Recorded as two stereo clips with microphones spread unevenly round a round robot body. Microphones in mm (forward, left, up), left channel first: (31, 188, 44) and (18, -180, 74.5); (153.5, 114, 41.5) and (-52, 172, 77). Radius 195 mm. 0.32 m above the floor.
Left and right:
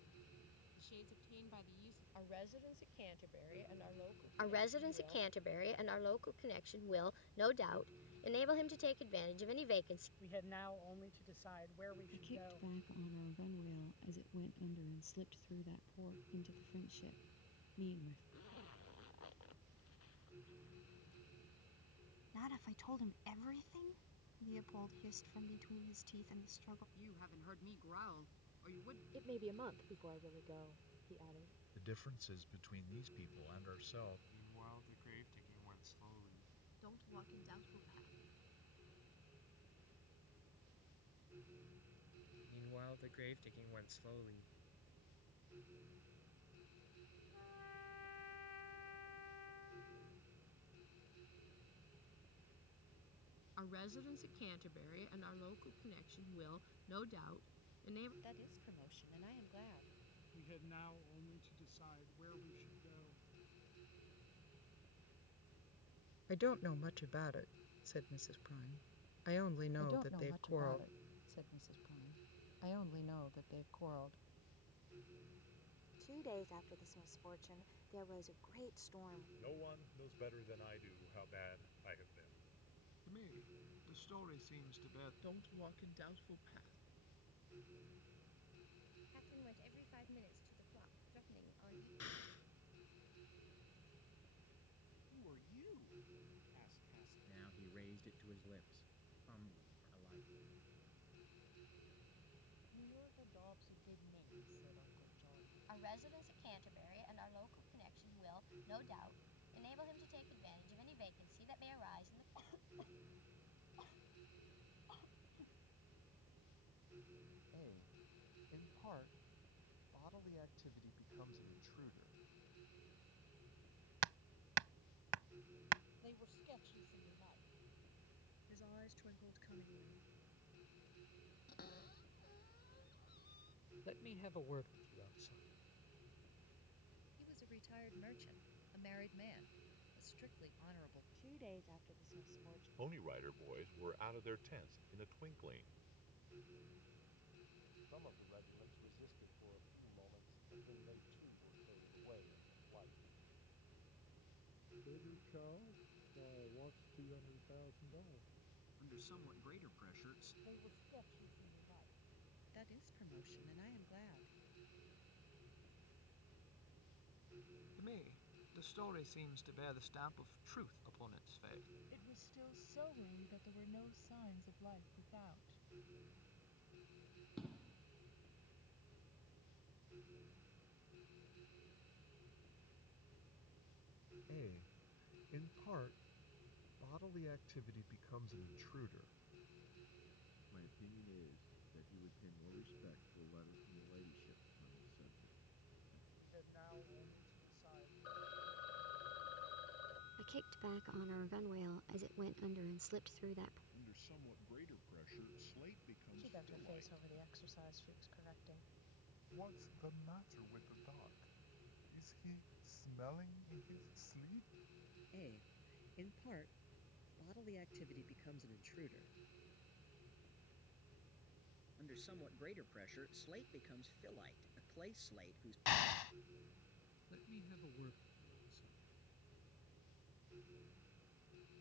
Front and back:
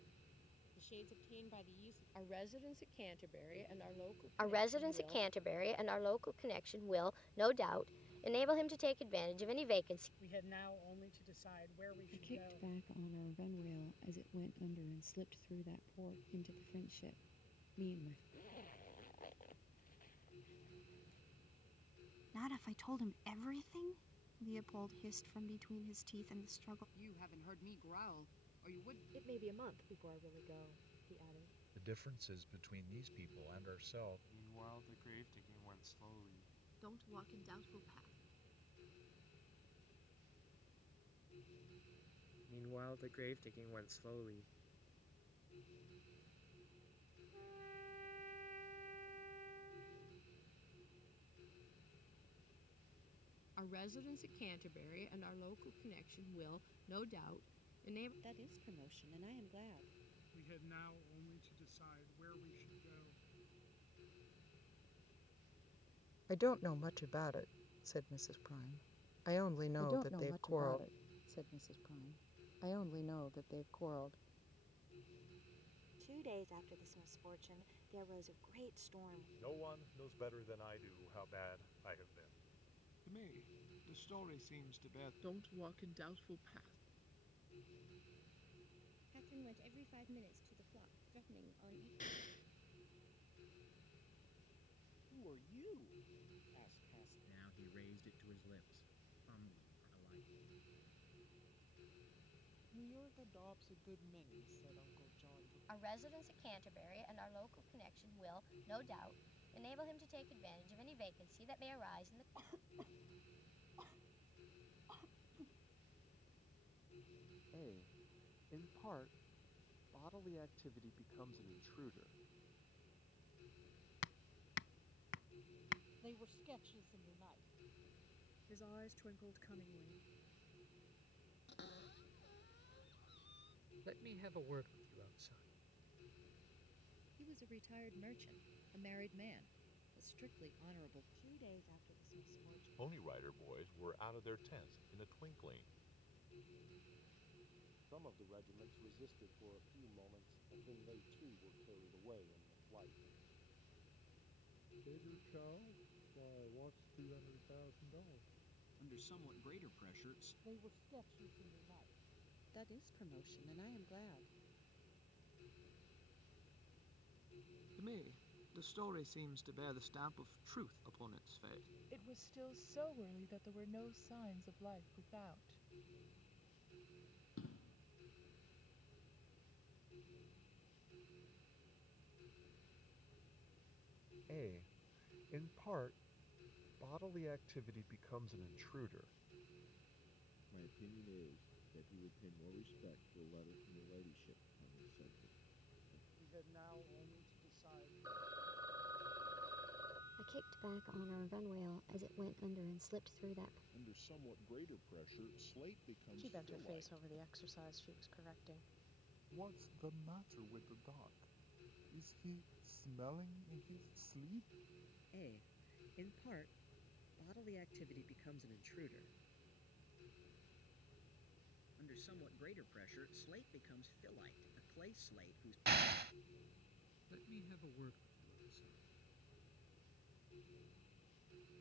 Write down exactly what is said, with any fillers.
Our residents at Canterbury and our local Our residents at Canterbury and our local connection will, no doubt, enable him to take advantage of any vacancy. We have now only to decide where we should go. I kicked back on our gunwale as it went under and slipped through that port into the Friendship. Me and my... Not if I told him everything? Leopold hissed from between his teeth in the struggle. You haven't heard me growl, or you wouldn't. It may be a month before I really go, he added. The differences between these people and ourselves. Meanwhile, the grave-digging went slowly. Don't walk in doubtful paths. Meanwhile, the grave-digging went slowly. Our residents at Canterbury and our local connection will, no doubt, enable... That is promotion, and I am glad. We have now only to decide where we should go. I don't know much about it, said Missus Prime. I only know, I don't that know they've much quarreled. About it, said Missus Prime. I only know that they've quarreled. Two days after this misfortune, there rose a great storm. No one knows better than I do how bad I have been. To me, the story seems to bet. Don't walk in doubtful paths. Catherine went every five minutes to the clock, threatening on each... Who are you? asked Cassie. Now he raised it to his lips, fumbling for the light. New York adopts a good many, said Uncle John. Our residents at Canterbury and our local connection will, no doubt, enable him to take advantage of any vacancy that may arise in the... A. In part, bodily activity becomes an intruder. They were sketches in the night. His eyes twinkled cunningly. Let me have a word with you outside. He was a retired merchant, a married man, a strictly honorable... Two days after this misfortune... Pony Rider boys were out of their tents in a twinkling. Some of the regiments resisted for a few moments, but then they too were carried away into flight. Maybe Charles uh, wants two hundred thousand dollars. Under somewhat greater pressures, they were sketches in the night. That is promotion, and I am glad. To me, the story seems to bear the stamp of truth upon its face. It was still so early that there were no signs of life without. A. In part, bodily activity becomes an intruder. My opinion is that you would pay more respect to a letter from your ladyship on this subject. We have now only to decide. I kicked back on our gunwale as it went under and slipped through that. Under somewhat greater pressure, slate becomes... She bent her face over the exercise she was correcting. What's the matter with the doc? Is he smelling in his sleep? A. In part, bodily activity becomes an intruder. Under somewhat greater pressure, slate becomes phyllite, a clay slate whose... Let me have a word with you outside.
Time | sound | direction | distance
0.8 | a woman speaking | 40° left | ?
2.1 | a woman speaking | 75° left | ?
4.4 | a woman speaking | 55° left | ?
10.2 | a man speaking | 10° left | ?
12.1 | a woman speaking | 30° left | ?
18.3 | a zipper | 35° left | ?
22.3 | a woman speaking | 70° left | ?
26.9 | a woman speaking | 30° left | ?
29.1 | a woman speaking | 165° right | ?
31.8 | a man speaking | 130° left | ?
34.3 | a man speaking | 55° left | ?
36.8 | a woman speaking | 75° left | ?
42.5 | a man speaking | 65° left | ?
47.3 | a trumpet | 110° left | ?
53.6 | a woman speaking | 30° left | ?
58.2 | a woman speaking | 105° left | ?
60.3 | a man speaking | 15° left | ?
66.3 | a woman speaking | 45° left | ?
69.8 | a woman speaking | 60° left | ?
76.0 | a woman speaking | 140° left | ?
79.4 | a man speaking | 40° left | ?
83.1 | a man speaking | 35° left | ?
85.2 | a woman speaking | 80° left | ?
89.1 | a woman speaking | 105° left | ?
92.0 | an explosion | 35° left | ?
95.1 | a man speaking | 45° left | ?
97.3 | a man speaking | straight ahead | ?
102.7 | a woman speaking | 75° left | ?
105.7 | a woman speaking | 70° left | ?
112.3 | a cough | 85° left | ?
117.5 | a man speaking | 65° left | ?
124.0 | hammering | 60° right | ?
126.0 | a man speaking | 80° left | ?
128.5 | a woman speaking | 65° left | ?
131.5 | a cupboard door | 20° left | ?
133.8 | a man speaking | 145° left | ?
137.2 | a woman speaking | 110° left | ?
141.2 | a woman speaking | 5° right | ?
142.8 | a man speaking | 35° right | ?
147.9 | a man speaking | 95° left | ?
154.8 | a man speaking | 20° left | ?
158.8 | a man speaking | 40° left | ?
160.4 | a man speaking | 95° left | ?
162.5 | a woman speaking | 55° left | ?
167.8 | a man speaking | 95° left | ?
171.9 | a woman speaking | 70° left | ?
177.4 | an explosion | straight ahead | ?
184.3 | a man speaking | 70° left | ?
190.5 | a man speaking | 40° left | ?
196.2 | a man speaking | 95° left | ?
198.0 | a phone ringing | 90° left | ?
200.2 | a woman speaking | 120° right | ?
203.7 | a man speaking | 50° left | ?
206.2 | a woman speaking | 75° left | ?
209.3 | a man speaking | 100° left | ?
215.1 | a man speaking | 20° left | ?
221.8 | a man speaking | straight ahead | ?
225.7 | an explosion | 115° left | ?
227.1 | a man speaking | 25° left | ?